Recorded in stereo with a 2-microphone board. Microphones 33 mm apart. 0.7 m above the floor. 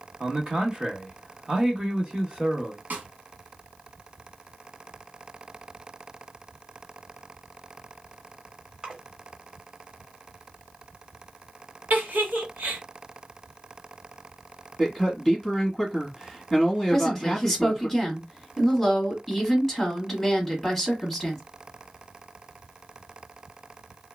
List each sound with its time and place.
0.2 s a man speaking: 30° right (ahead or behind), 1.1 m
2.9 s a snare drum: 55° right (ahead or behind), 1.0 m
8.8 s a splash: 25° right (ahead or behind), 1.3 m
11.9 s a giggle: 60° right (ahead or behind), 0.8 m
14.8 s a man speaking: 10° left (ahead or behind), 1.0 m
16.9 s a woman speaking: centre (ahead or behind), 1.4 m